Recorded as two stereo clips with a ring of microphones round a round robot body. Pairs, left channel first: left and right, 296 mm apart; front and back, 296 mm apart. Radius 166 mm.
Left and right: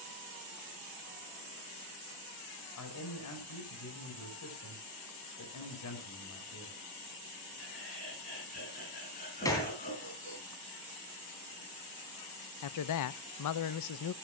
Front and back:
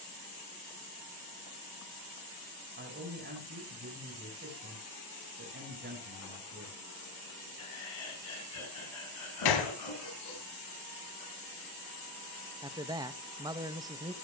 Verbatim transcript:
I only ask you to give me the assistance that any gentleman would. After that, Mother and Missus Newport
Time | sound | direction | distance
2.8 | a man speaking | 115° left | 4.5 m
7.6 | laughter | 25° left | 8 m
9.4 | a gunshot | 10° left | 2.5 m
12.6 | a man speaking | 105° left | 0.6 m